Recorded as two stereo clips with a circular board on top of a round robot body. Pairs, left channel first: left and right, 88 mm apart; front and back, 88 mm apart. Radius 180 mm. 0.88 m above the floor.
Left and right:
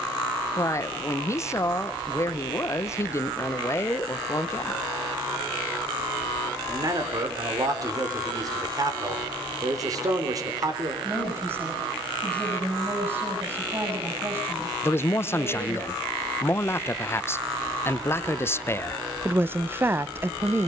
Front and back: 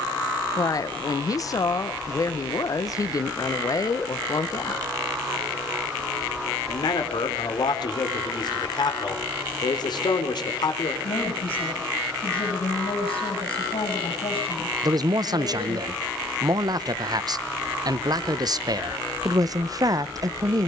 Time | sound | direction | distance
0.6 | a woman speaking | 40° left | 0.9 m
6.7 | a man speaking | 40° right | 3.5 m
11.0 | a woman speaking | 25° right | 7 m
14.8 | a man speaking | 150° left | 1.0 m
19.2 | a woman speaking | 150° right | 0.9 m